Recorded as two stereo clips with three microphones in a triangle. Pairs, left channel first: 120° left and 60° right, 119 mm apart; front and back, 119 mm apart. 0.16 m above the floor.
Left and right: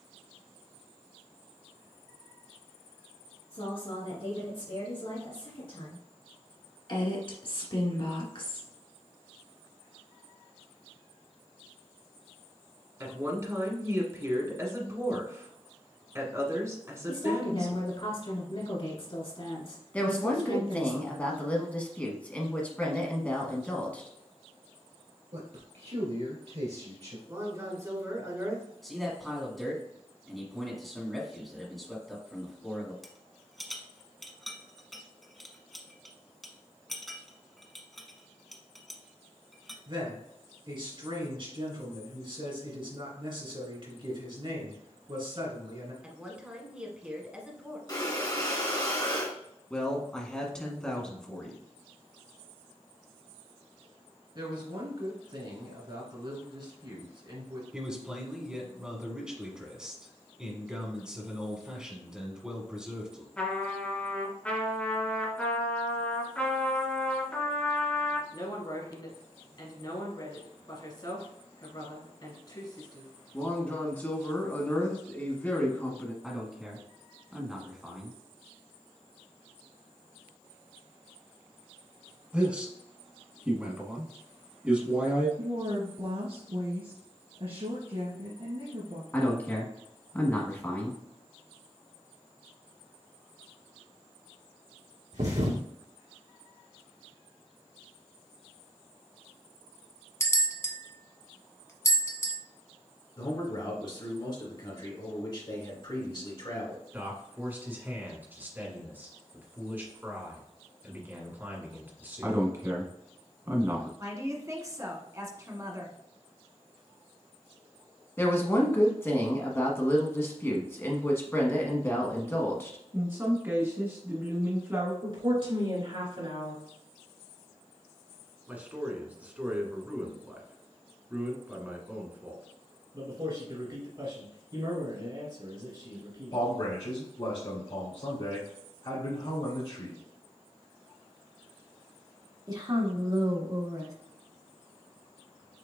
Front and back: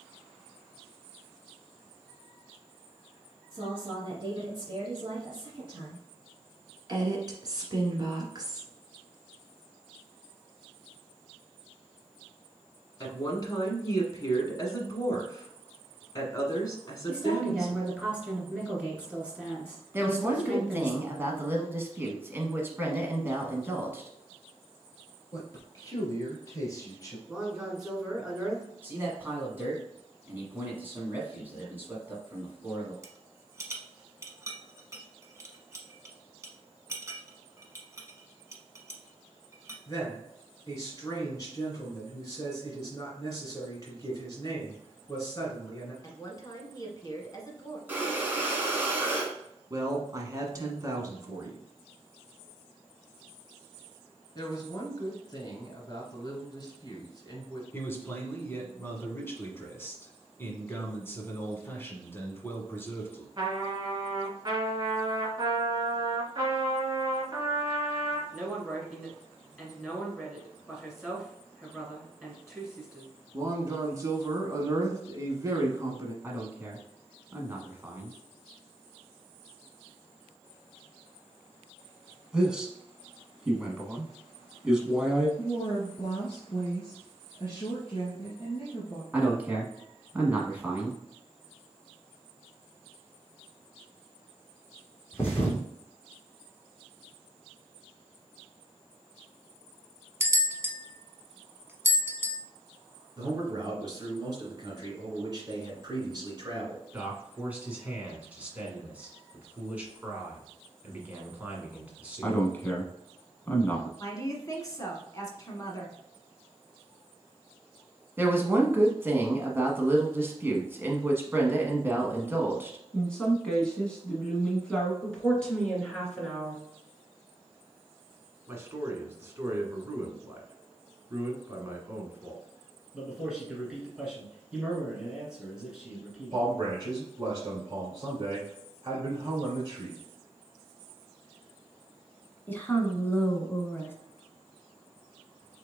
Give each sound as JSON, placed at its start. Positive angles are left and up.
{"t": 3.5, "sound": "a woman speaking", "azimuth_deg": 145, "distance_m": 2.0}
{"t": 6.9, "sound": "a woman speaking", "azimuth_deg": 140, "distance_m": 1.7}
{"t": 13.0, "sound": "a woman speaking", "azimuth_deg": -20, "distance_m": 1.2}
{"t": 17.1, "sound": "a woman speaking", "azimuth_deg": 100, "distance_m": 2.5}
{"t": 19.9, "sound": "a woman speaking", "azimuth_deg": 170, "distance_m": 1.0}
{"t": 25.3, "sound": "a man speaking", "azimuth_deg": -55, "distance_m": 2.5}
{"t": 27.3, "sound": "a man speaking", "azimuth_deg": -100, "distance_m": 1.9}
{"t": 28.8, "sound": "a man speaking", "azimuth_deg": -155, "distance_m": 1.7}
{"t": 33.0, "sound": "a rattle", "azimuth_deg": -150, "distance_m": 0.9}
{"t": 39.9, "sound": "a man speaking", "azimuth_deg": -45, "distance_m": 2.5}
{"t": 46.0, "sound": "a woman speaking", "azimuth_deg": 10, "distance_m": 1.2}
{"t": 47.9, "sound": "breathing", "azimuth_deg": 120, "distance_m": 1.2}
{"t": 49.7, "sound": "a woman speaking", "azimuth_deg": -165, "distance_m": 1.1}
{"t": 54.4, "sound": "a woman speaking", "azimuth_deg": -40, "distance_m": 2.0}
{"t": 57.7, "sound": "a man speaking", "azimuth_deg": 10, "distance_m": 1.3}
{"t": 63.4, "sound": "a trumpet", "azimuth_deg": -175, "distance_m": 1.8}
{"t": 68.3, "sound": "a woman speaking", "azimuth_deg": 95, "distance_m": 1.8}
{"t": 73.3, "sound": "a man speaking", "azimuth_deg": 175, "distance_m": 1.1}
{"t": 76.2, "sound": "a man speaking", "azimuth_deg": -140, "distance_m": 1.3}
{"t": 82.3, "sound": "a man speaking", "azimuth_deg": -110, "distance_m": 1.0}
{"t": 85.4, "sound": "a woman speaking", "azimuth_deg": -40, "distance_m": 2.5}
{"t": 89.1, "sound": "a man speaking", "azimuth_deg": 135, "distance_m": 1.2}
{"t": 95.1, "sound": "a thud", "azimuth_deg": -70, "distance_m": 2.5}
{"t": 100.2, "sound": "a bell", "azimuth_deg": 145, "distance_m": 0.6}
{"t": 103.2, "sound": "a man speaking", "azimuth_deg": 150, "distance_m": 2.0}
{"t": 106.9, "sound": "a man speaking", "azimuth_deg": -115, "distance_m": 1.6}
{"t": 112.2, "sound": "a man speaking", "azimuth_deg": -45, "distance_m": 1.1}
{"t": 114.0, "sound": "a woman speaking", "azimuth_deg": -25, "distance_m": 1.1}
{"t": 118.2, "sound": "a woman speaking", "azimuth_deg": 145, "distance_m": 1.1}
{"t": 122.9, "sound": "a woman speaking", "azimuth_deg": -65, "distance_m": 1.1}
{"t": 125.0, "sound": "a woman speaking", "azimuth_deg": -80, "distance_m": 2.0}
{"t": 128.5, "sound": "a man speaking", "azimuth_deg": -125, "distance_m": 1.2}
{"t": 132.9, "sound": "a man speaking", "azimuth_deg": -95, "distance_m": 2.0}
{"t": 136.3, "sound": "a man speaking", "azimuth_deg": 135, "distance_m": 2.5}
{"t": 142.5, "sound": "a woman speaking", "azimuth_deg": -55, "distance_m": 1.2}